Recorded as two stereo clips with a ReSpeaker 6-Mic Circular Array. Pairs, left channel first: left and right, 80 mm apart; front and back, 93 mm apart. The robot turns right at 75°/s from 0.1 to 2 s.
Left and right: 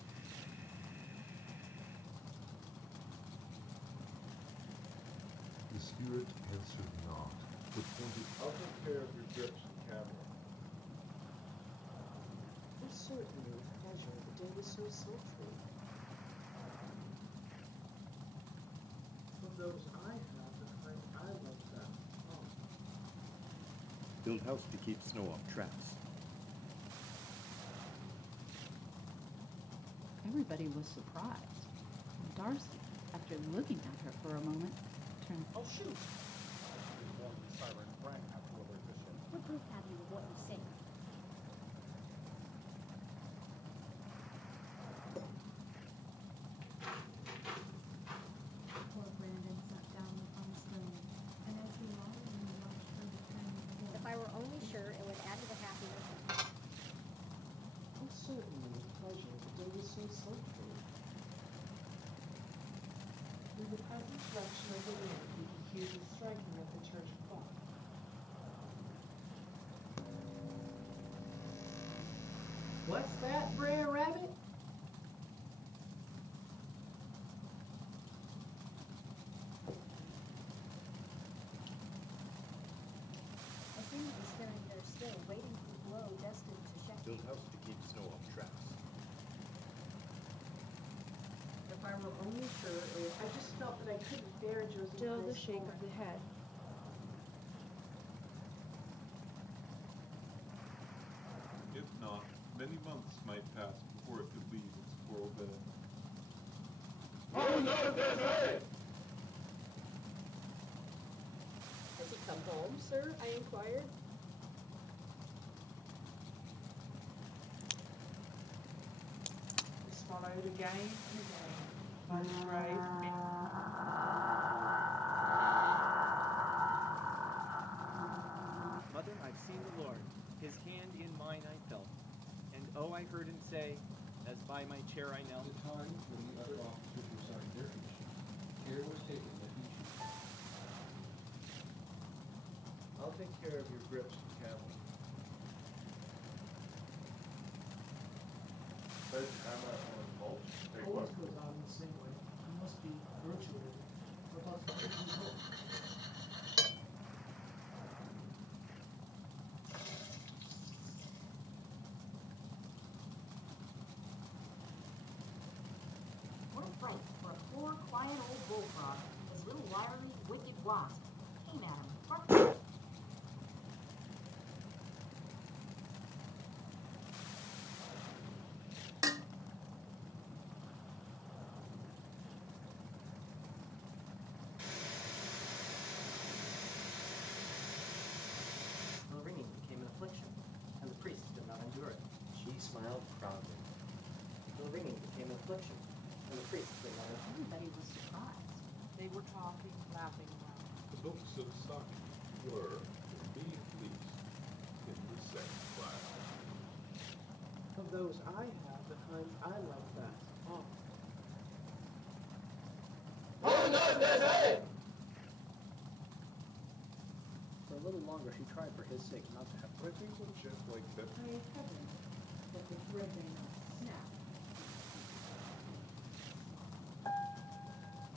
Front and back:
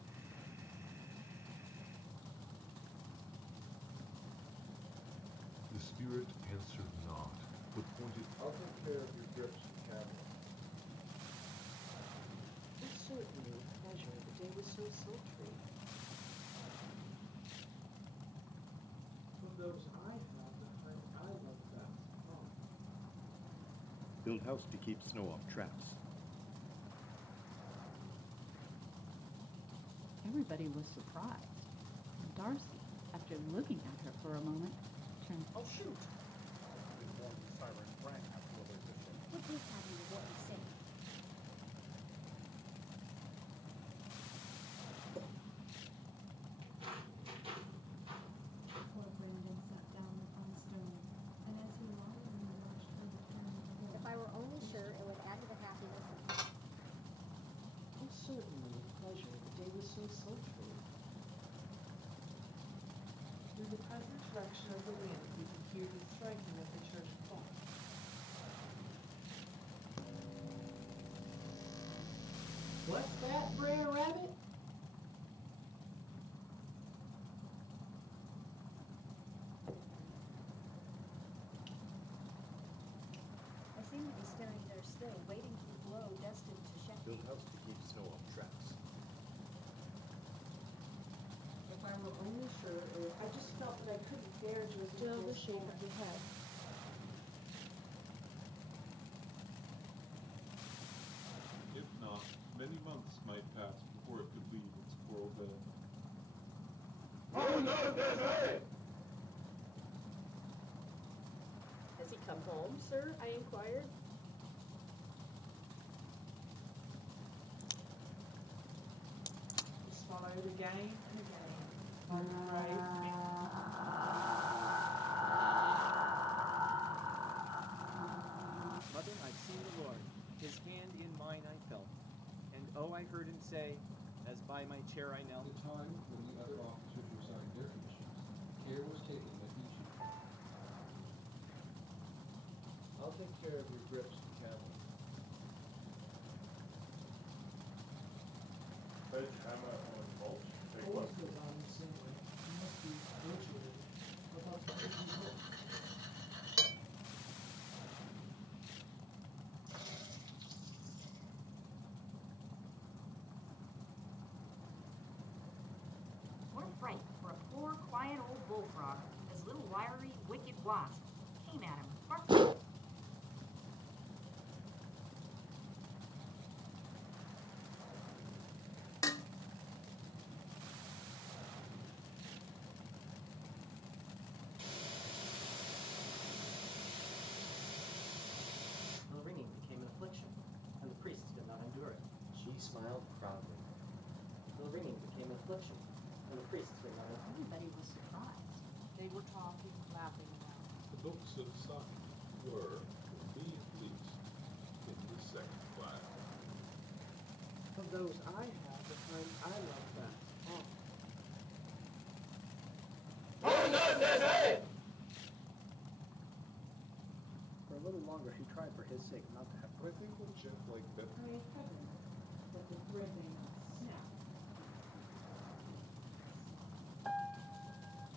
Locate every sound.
5.7 s a man speaking: 80° left, 1.3 m
8.4 s a man speaking: 155° right, 7.5 m
12.8 s a woman speaking: 110° left, 1.7 m
19.4 s a woman speaking: 175° right, 8 m
24.2 s a man speaking: 55° right, 0.7 m
30.2 s a woman speaking: 145° right, 0.8 m
35.5 s a man speaking: 60° right, 2 m
39.3 s a woman speaking: 135° left, 1.2 m
45.1 s a clink: 175° right, 3.5 m
46.6 s footsteps: 165° right, 7 m; by 48.8 s 175° right, 7.5 m
48.9 s a woman speaking: 150° right, 4 m
53.9 s a woman speaking: 165° right, 1.3 m
56.3 s dishes clattering: 135° right, 3 m
58.0 s a woman speaking: 95° right, 1.8 m
63.6 s a woman speaking: 120° right, 4 m
70.0 s a microwave: 45° left, 0.7 m
72.9 s a woman speaking: 165° right, 5.5 m
79.7 s a finger snap: 100° left, 2 m
83.8 s a woman speaking: 75° left, 1.4 m
87.0 s a man speaking: 150° left, 2 m
91.7 s a woman speaking: 150° right, 6.5 m
93.2 s a woman speaking: 165° right, 8.5 m
95.0 s a woman speaking: 170° left, 1.6 m
101.7 s a man speaking: 170° right, 3.5 m
107.3 s a shout: 150° left, 1.3 m
112.0 s a woman speaking: 60° right, 1.6 m
117.6 s a crack: 15° left, 0.9 m
119.8 s a woman speaking: 170° left, 4 m
122.1 s frying: 145° right, 4 m
128.9 s a man speaking: 140° right, 0.8 m
135.4 s a man speaking: 140° right, 8.5 m
140.0 s a piano: 160° right, 0.5 m
143.0 s a man speaking: 175° right, 8 m
149.1 s hammering: 150° right, 8 m
150.5 s a man speaking: 170° right, 4.5 m
154.7 s cutlery clinking: 130° right, 3 m
159.7 s a crack: 155° left, 3 m
166.5 s a woman speaking: 100° left, 2.5 m
172.3 s a whoosh: 150° right, 0.5 m
179.0 s dishes clattering: 50° right, 0.6 m
184.6 s a hiss: 160° right, 6.5 m
189.1 s a man speaking: 160° right, 5 m
192.3 s a man speaking: 165° right, 1.9 m
194.6 s a man speaking: 145° right, 7.5 m
197.3 s a woman speaking: 135° right, 4 m
199.0 s a woman speaking: 135° right, 1.8 m
200.9 s a man speaking: 155° right, 6 m
207.8 s a woman speaking: 120° right, 1.6 m
213.4 s a shout: 100° right, 1.6 m
217.7 s a man speaking: 155° left, 1.4 m
219.8 s a man speaking: 150° right, 2.5 m
221.2 s a woman speaking: 150° right, 6.5 m
227.1 s a piano: 100° left, 0.7 m